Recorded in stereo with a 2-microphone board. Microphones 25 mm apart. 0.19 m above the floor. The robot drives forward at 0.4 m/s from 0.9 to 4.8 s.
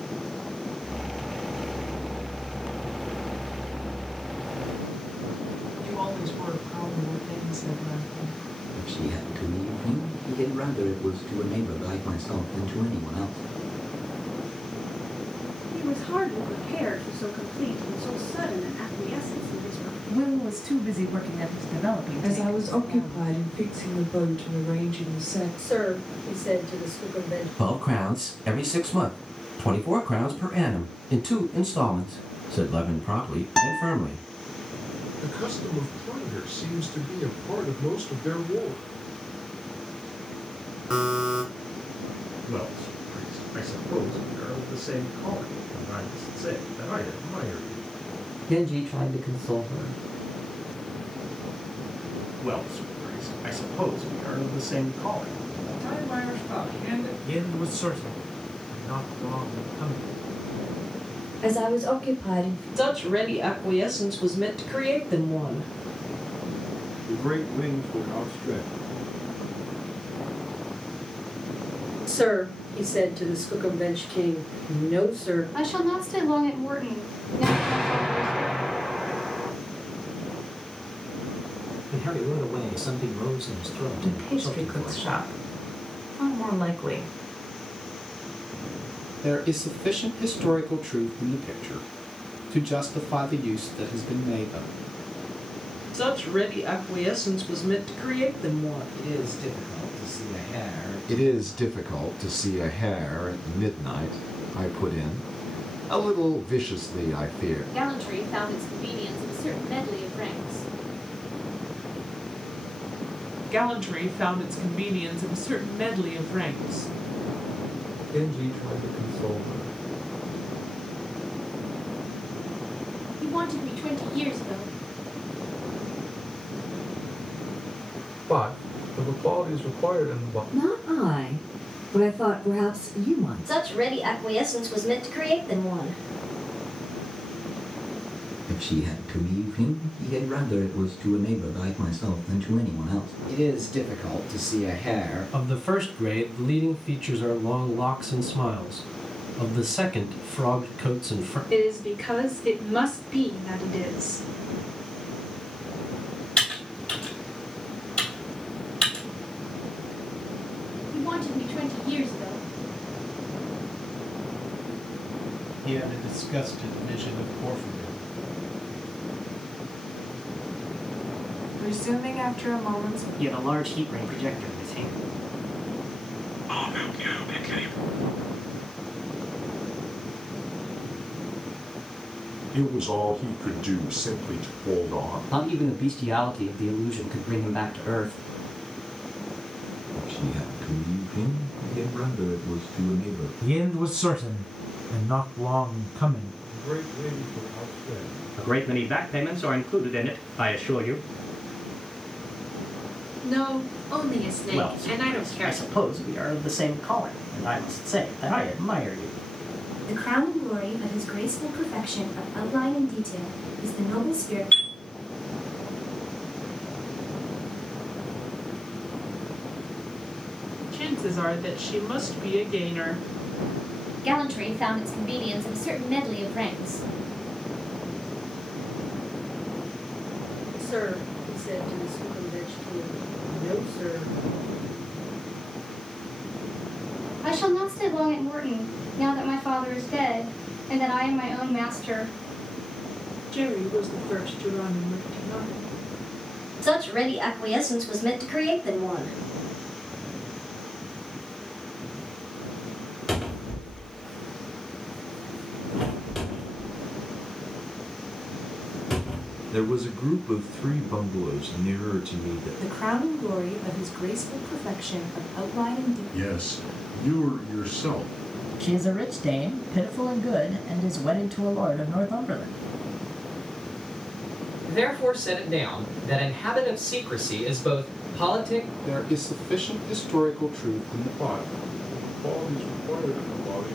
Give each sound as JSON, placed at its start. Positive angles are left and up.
{"t": 5.8, "sound": "a woman speaking", "side_deg": -15, "distance_m": 1.8}
{"t": 8.8, "sound": "a man speaking", "side_deg": 35, "distance_m": 2.0}
{"t": 15.7, "sound": "a woman speaking", "side_deg": 40, "distance_m": 1.9}
{"t": 20.1, "sound": "a woman speaking", "side_deg": -10, "distance_m": 1.2}
{"t": 22.2, "sound": "a woman speaking", "side_deg": 25, "distance_m": 3.0}
{"t": 25.6, "sound": "a woman speaking", "side_deg": 20, "distance_m": 3.0}
{"t": 27.6, "sound": "a man speaking", "side_deg": 20, "distance_m": 1.6}
{"t": 33.6, "sound": "a guitar", "side_deg": 5, "distance_m": 0.8}
{"t": 35.2, "sound": "a man speaking", "side_deg": 25, "distance_m": 2.5}
{"t": 40.9, "sound": "a buzzer", "side_deg": -25, "distance_m": 1.2}
{"t": 42.5, "sound": "a man speaking", "side_deg": -20, "distance_m": 2.5}
{"t": 48.5, "sound": "a man speaking", "side_deg": -5, "distance_m": 1.2}
{"t": 52.4, "sound": "a man speaking", "side_deg": -15, "distance_m": 1.4}
{"t": 55.8, "sound": "a man speaking", "side_deg": 20, "distance_m": 3.0}
{"t": 57.2, "sound": "a man speaking", "side_deg": 5, "distance_m": 1.6}
{"t": 61.4, "sound": "a woman speaking", "side_deg": 25, "distance_m": 3.0}
{"t": 62.8, "sound": "a woman speaking", "side_deg": -5, "distance_m": 1.1}
{"t": 67.1, "sound": "a man speaking", "side_deg": 0, "distance_m": 1.8}
{"t": 72.1, "sound": "a woman speaking", "side_deg": 10, "distance_m": 1.6}
{"t": 75.5, "sound": "a woman speaking", "side_deg": 15, "distance_m": 1.3}
{"t": 77.4, "sound": "an explosion", "side_deg": 20, "distance_m": 1.6}
{"t": 81.9, "sound": "a man speaking", "side_deg": -20, "distance_m": 1.6}
{"t": 84.0, "sound": "a woman speaking", "side_deg": 10, "distance_m": 1.9}
{"t": 89.2, "sound": "a man speaking", "side_deg": -5, "distance_m": 1.5}
{"t": 95.9, "sound": "a woman speaking", "side_deg": 30, "distance_m": 1.1}
{"t": 99.0, "sound": "a man speaking", "side_deg": 45, "distance_m": 2.5}
{"t": 101.1, "sound": "a man speaking", "side_deg": 20, "distance_m": 1.1}
{"t": 107.7, "sound": "a woman speaking", "side_deg": 20, "distance_m": 1.1}
{"t": 113.5, "sound": "a woman speaking", "side_deg": -25, "distance_m": 1.1}
{"t": 118.1, "sound": "a man speaking", "side_deg": 20, "distance_m": 2.5}
{"t": 123.2, "sound": "a woman speaking", "side_deg": 15, "distance_m": 1.8}
{"t": 128.3, "sound": "a man speaking", "side_deg": 20, "distance_m": 2.5}
{"t": 130.5, "sound": "a woman speaking", "side_deg": -30, "distance_m": 2.0}
{"t": 133.4, "sound": "a woman speaking", "side_deg": 10, "distance_m": 1.8}
{"t": 138.5, "sound": "a man speaking", "side_deg": -10, "distance_m": 2.0}
{"t": 143.3, "sound": "a man speaking", "side_deg": -5, "distance_m": 2.0}
{"t": 145.3, "sound": "a man speaking", "side_deg": -5, "distance_m": 1.1}
{"t": 151.5, "sound": "a woman speaking", "side_deg": 15, "distance_m": 2.0}
{"t": 156.4, "sound": "typing on a keyboard", "side_deg": 40, "distance_m": 2.5}
{"t": 160.9, "sound": "a woman speaking", "side_deg": 40, "distance_m": 2.5}
{"t": 165.7, "sound": "a man speaking", "side_deg": 10, "distance_m": 1.7}
{"t": 171.6, "sound": "a woman speaking", "side_deg": 20, "distance_m": 1.0}
{"t": 173.2, "sound": "a man speaking", "side_deg": -10, "distance_m": 1.9}
{"t": 176.5, "sound": "whispering", "side_deg": 20, "distance_m": 1.2}
{"t": 182.5, "sound": "a man speaking", "side_deg": -20, "distance_m": 1.4}
{"t": 185.3, "sound": "a man speaking", "side_deg": 30, "distance_m": 1.1}
{"t": 189.9, "sound": "a man speaking", "side_deg": -25, "distance_m": 1.3}
{"t": 193.4, "sound": "a man speaking", "side_deg": -20, "distance_m": 1.2}
{"t": 196.5, "sound": "a man speaking", "side_deg": 25, "distance_m": 3.0}
{"t": 198.4, "sound": "a man speaking", "side_deg": 45, "distance_m": 1.3}
{"t": 203.2, "sound": "a woman speaking", "side_deg": 10, "distance_m": 2.5}
{"t": 204.5, "sound": "a man speaking", "side_deg": 15, "distance_m": 1.7}
{"t": 209.9, "sound": "a woman speaking", "side_deg": 35, "distance_m": 2.5}
{"t": 214.5, "sound": "a chime", "side_deg": 40, "distance_m": 2.5}
{"t": 220.7, "sound": "a woman speaking", "side_deg": 5, "distance_m": 1.5}
{"t": 224.0, "sound": "a woman speaking", "side_deg": -25, "distance_m": 2.0}
{"t": 230.6, "sound": "a woman speaking", "side_deg": 5, "distance_m": 2.5}
{"t": 237.2, "sound": "a woman speaking", "side_deg": 10, "distance_m": 1.6}
{"t": 243.3, "sound": "a woman speaking", "side_deg": 20, "distance_m": 2.5}
{"t": 246.6, "sound": "a woman speaking", "side_deg": 30, "distance_m": 2.0}
{"t": 253.1, "sound": "a cupboard door", "side_deg": 10, "distance_m": 1.5}
{"t": 259.5, "sound": "a man speaking", "side_deg": -20, "distance_m": 1.2}
{"t": 262.6, "sound": "a woman speaking", "side_deg": -5, "distance_m": 1.0}
{"t": 266.1, "sound": "a man speaking", "side_deg": 45, "distance_m": 1.9}
{"t": 268.6, "sound": "a man speaking", "side_deg": -10, "distance_m": 1.0}
{"t": 274.7, "sound": "a man speaking", "side_deg": 30, "distance_m": 2.5}
{"t": 278.9, "sound": "a man speaking", "side_deg": 20, "distance_m": 1.1}
{"t": 281.2, "sound": "a man speaking", "side_deg": 5, "distance_m": 1.9}